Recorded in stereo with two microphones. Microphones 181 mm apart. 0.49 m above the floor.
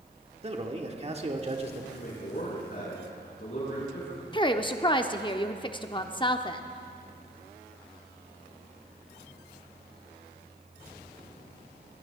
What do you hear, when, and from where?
0.4 s a man speaking: 35° right (ahead or behind), 1.3 m
1.9 s a man speaking: 55° left (ahead or behind), 6 m
4.3 s a woman speaking: 25° left (ahead or behind), 0.7 m